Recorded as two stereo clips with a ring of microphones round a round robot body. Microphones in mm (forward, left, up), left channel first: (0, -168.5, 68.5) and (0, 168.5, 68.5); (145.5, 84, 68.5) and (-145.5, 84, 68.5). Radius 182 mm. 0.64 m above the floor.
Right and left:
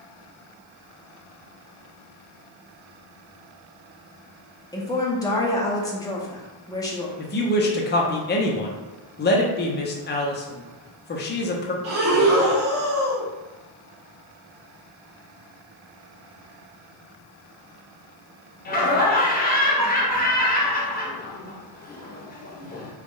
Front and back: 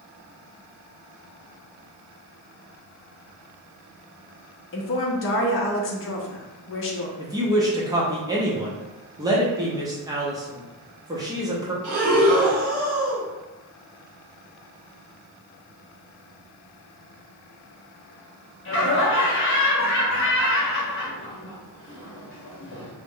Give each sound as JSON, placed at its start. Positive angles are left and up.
{"t": 4.7, "sound": "a woman speaking", "azimuth_deg": -15, "distance_m": 0.7}
{"t": 7.2, "sound": "a woman speaking", "azimuth_deg": -115, "distance_m": 0.6}
{"t": 11.8, "sound": "breathing", "azimuth_deg": 140, "distance_m": 1.3}
{"t": 18.6, "sound": "laughter", "azimuth_deg": -30, "distance_m": 1.1}